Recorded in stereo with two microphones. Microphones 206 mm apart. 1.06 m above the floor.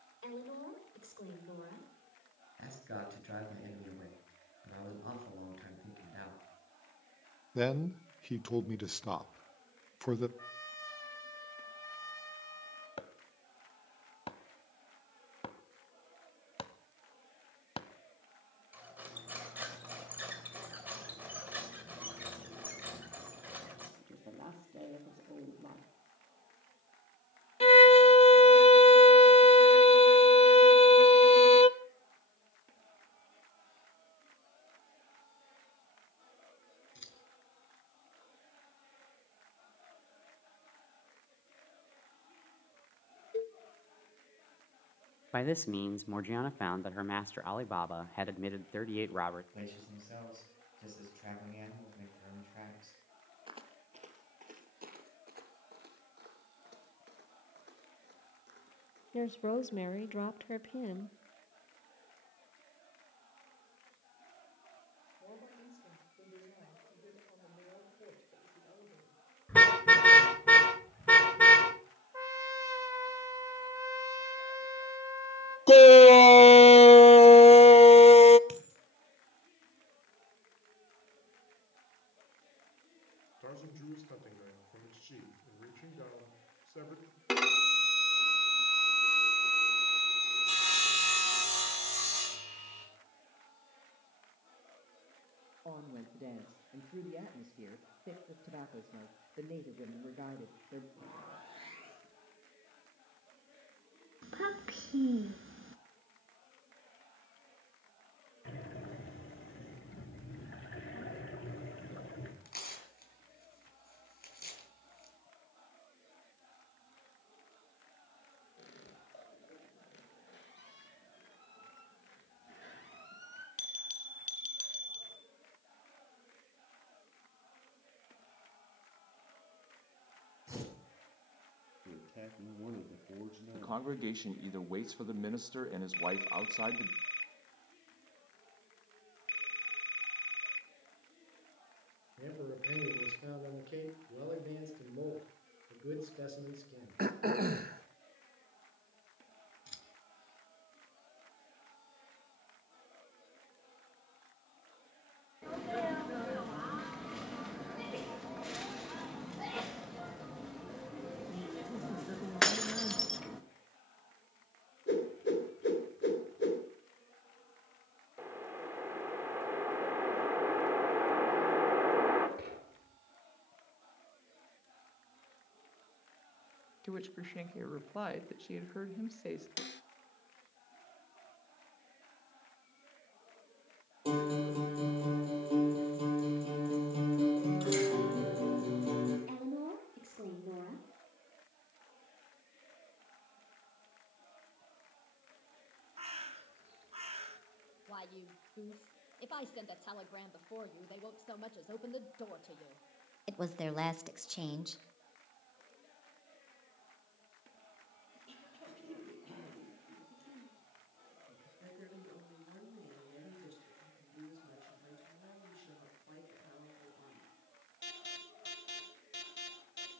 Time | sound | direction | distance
0.2 | a woman speaking | 80° left | 5.5 m
2.6 | a man speaking | 80° right | 6 m
7.5 | a man speaking | centre (ahead or behind) | 0.7 m
10.4 | a trumpet | 15° left (ahead or behind) | 3 m
13.0 | chopping | 25° left (ahead or behind) | 0.9 m
18.7 | cutlery clinking | 10° right (ahead or behind) | 3 m
24.0 | a woman speaking | 30° right (ahead or behind) | 2.5 m
27.6 | a violin | 30° left (ahead or behind) | 0.7 m
37.0 | scissors | 65° left (ahead or behind) | 3.5 m
43.3 | a cowbell | 65° left (ahead or behind) | 0.8 m
45.3 | a man speaking | 10° left (ahead or behind) | 0.6 m
49.5 | a man speaking | 40° right (ahead or behind) | 7.5 m
53.5 | footsteps | 25° right (ahead or behind) | 1.1 m
59.1 | a woman speaking | 35° left (ahead or behind) | 0.8 m
65.2 | a woman speaking | 35° left (ahead or behind) | 4 m
69.5 | a car horn | 5° left (ahead or behind) | 7 m
72.1 | a trumpet | 15° right (ahead or behind) | 2.5 m
75.7 | a shout | 30° left (ahead or behind) | 0.6 m
78.5 | a dropped coin | 35° right (ahead or behind) | 1.8 m
83.4 | a man speaking | 80° left | 4 m
87.3 | a violin | centre (ahead or behind) | 1.9 m
90.5 | sawing | 35° right (ahead or behind) | 9 m
95.7 | a woman speaking | 40° right (ahead or behind) | 1.6 m
101.0 | a zipper | 25° right (ahead or behind) | 9.5 m
104.2 | a child speaking | 75° right (ahead or behind) | 0.8 m
108.5 | breathing | 80° left | 2.5 m
112.5 | tearing paper | 50° left (ahead or behind) | 3 m
118.6 | a squeak | 60° left (ahead or behind) | 2.5 m
123.6 | a bell | 40° right (ahead or behind) | 2 m
130.5 | tearing paper | 15° right (ahead or behind) | 9 m
131.8 | a man speaking | 35° right (ahead or behind) | 1.7 m
133.5 | a man speaking | 20° right (ahead or behind) | 1.1 m
135.9 | a phone ringing | 80° left | 1.1 m
142.2 | a man speaking | 85° right | 4 m
147.0 | throat clearing | 45° right (ahead or behind) | 1.2 m
149.7 | scissors | 65° left (ahead or behind) | 1.7 m
155.4 | a sneeze | centre (ahead or behind) | 1.4 m
162.4 | breaking glass | 5° left (ahead or behind) | 1.4 m
164.9 | a whoosh | 65° left (ahead or behind) | 3.5 m
168.2 | a whoosh | 10° right (ahead or behind) | 2 m
172.4 | knocking | 50° right (ahead or behind) | 1.9 m
176.8 | a woman speaking | centre (ahead or behind) | 1.5 m
179.6 | a snare drum | 60° left (ahead or behind) | 0.7 m
184.1 | a guitar | 25° right (ahead or behind) | 6.5 m
189.3 | a woman speaking | 45° right (ahead or behind) | 2.5 m
196.0 | a bird | 30° right (ahead or behind) | 1.0 m
197.9 | a woman speaking | 25° left (ahead or behind) | 1.3 m
203.3 | a woman speaking | centre (ahead or behind) | 1.2 m
208.2 | throat clearing | 30° right (ahead or behind) | 7 m
211.6 | a woman speaking | 80° right | 8.5 m
217.8 | an alarm | 60° left (ahead or behind) | 6.5 m